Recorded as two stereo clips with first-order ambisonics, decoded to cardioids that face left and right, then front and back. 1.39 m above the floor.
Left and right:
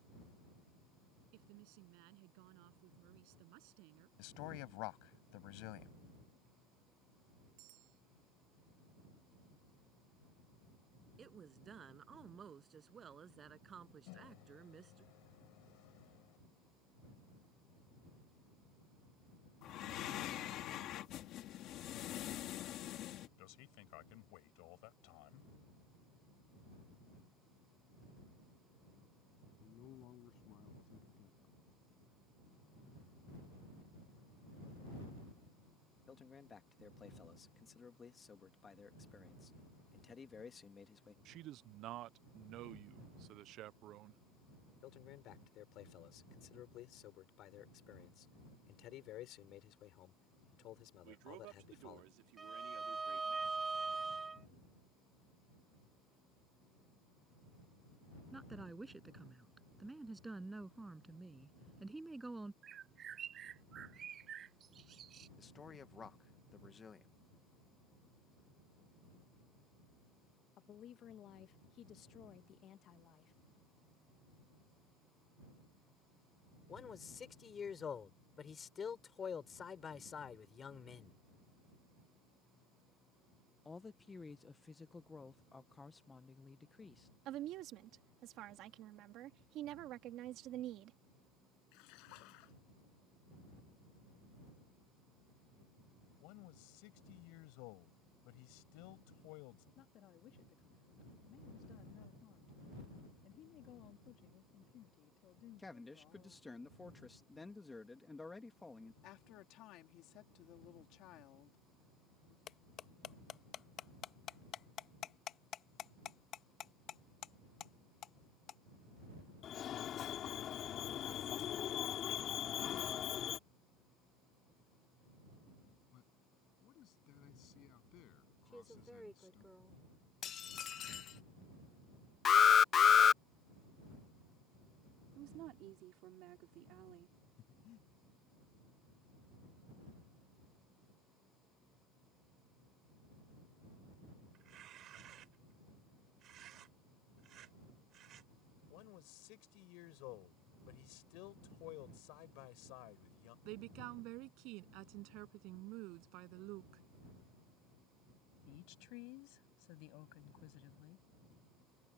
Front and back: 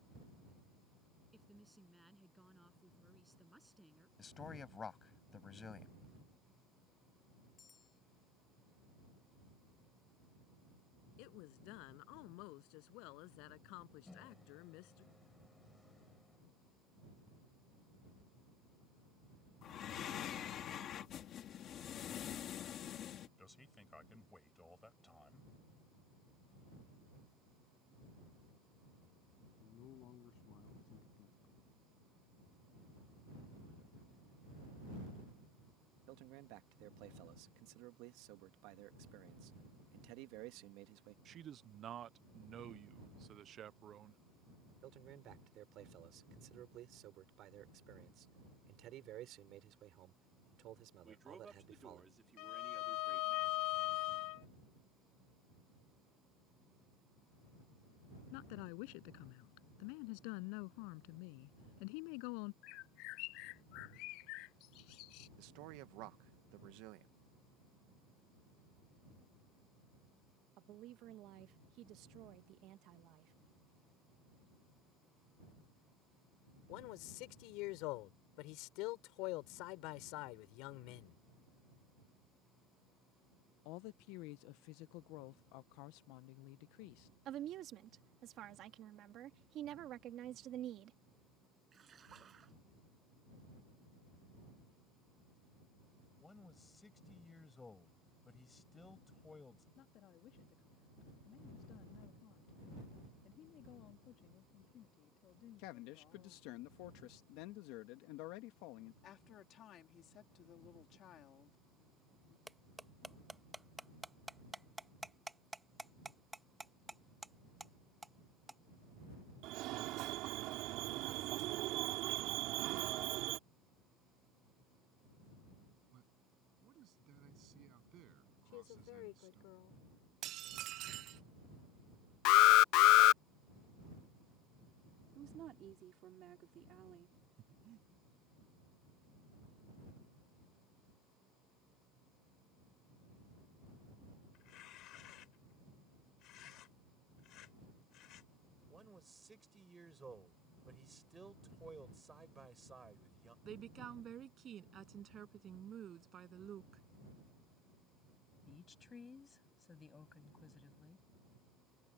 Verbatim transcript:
If the missing man had gone off with Maurice the Mustanger... The story of Rock, the Brazilian. It was done almost as well as that accomplished actor, Mister Does he think I can wait all that time? He no longer smiles sympathetically. Hilton ran back to their playfellows, considerably sobered by their experience, and Teddy very soon made his way. She does not know you, said the chaperone. Hilton ran back to their playfellows, considerably sobered by their experience, and Teddy very soon made his way home and told his mother all that had befallen. We drove up to the door as if you were any other great man. Not that I wish it to come out. The man has done no harm to me, and he may go on... The story of Rock, the Brazilian. A believer in life, he destroyed the anti-life. One was sixty years old, but he still toiled side by side with young men. All the periods of physical growth are correspondingly decreased. Of amusement, as far as I can remember, he never recognized the need. One was sixty years old, but he still toiled... Not that I wish it to come out. The man has done no harm to me, and he may go on poaching with impunity till doom... Cavendish could discern the fortress, then deserted and already falling in... After a time, he said to the little child... She's a very good girl. It was not easy for Mag of the Alley. One was sixty years old, but he still toiled side by side with young... They become very keen at interpreting moods by the look. Beech trees? Said the oak inquisitively.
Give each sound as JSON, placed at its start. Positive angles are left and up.
{"t": 1.3, "sound": "a woman speaking", "azimuth_deg": -90}
{"t": 4.2, "sound": "a man speaking", "azimuth_deg": 70}
{"t": 7.6, "sound": "a bell", "azimuth_deg": -70}
{"t": 11.2, "sound": "a woman speaking", "azimuth_deg": -25}
{"t": 14.1, "sound": "a microwave", "azimuth_deg": 80}
{"t": 19.6, "sound": "breathing", "azimuth_deg": 50}
{"t": 23.4, "sound": "a man speaking", "azimuth_deg": 85}
{"t": 29.6, "sound": "a man speaking", "azimuth_deg": 45}
{"t": 36.1, "sound": "a man speaking", "azimuth_deg": 160}
{"t": 41.2, "sound": "a man speaking", "azimuth_deg": -125}
{"t": 44.8, "sound": "a man speaking", "azimuth_deg": 135}
{"t": 51.0, "sound": "a man speaking", "azimuth_deg": -105}
{"t": 52.4, "sound": "a violin", "azimuth_deg": -15}
{"t": 58.3, "sound": "a woman speaking", "azimuth_deg": -10}
{"t": 62.6, "sound": "a bird", "azimuth_deg": -30}
{"t": 65.4, "sound": "a man speaking", "azimuth_deg": 160}
{"t": 70.6, "sound": "a woman speaking", "azimuth_deg": 145}
{"t": 76.7, "sound": "a man speaking", "azimuth_deg": 20}
{"t": 83.7, "sound": "a woman speaking", "azimuth_deg": 15}
{"t": 87.2, "sound": "a woman speaking", "azimuth_deg": -130}
{"t": 91.7, "sound": "a splash", "azimuth_deg": 115}
{"t": 96.2, "sound": "a man speaking", "azimuth_deg": 75}
{"t": 99.8, "sound": "a woman speaking", "azimuth_deg": 45}
{"t": 105.6, "sound": "a man speaking", "azimuth_deg": 10}
{"t": 109.0, "sound": "a woman speaking", "azimuth_deg": 50}
{"t": 112.5, "sound": "cutlery clinking", "azimuth_deg": 95}
{"t": 119.4, "sound": "a fire alarm", "azimuth_deg": 145}
{"t": 125.9, "sound": "a man speaking", "azimuth_deg": 135}
{"t": 128.4, "sound": "a woman speaking", "azimuth_deg": 0}
{"t": 130.2, "sound": "dishes clattering", "azimuth_deg": 145}
{"t": 132.2, "sound": "an alarm", "azimuth_deg": 25}
{"t": 135.2, "sound": "a woman speaking", "azimuth_deg": -130}
{"t": 137.4, "sound": "breathing", "azimuth_deg": 135}
{"t": 144.3, "sound": "tearing paper", "azimuth_deg": -40}
{"t": 148.7, "sound": "a man speaking", "azimuth_deg": 100}
{"t": 153.4, "sound": "a woman speaking", "azimuth_deg": -120}
{"t": 158.5, "sound": "a woman speaking", "azimuth_deg": 70}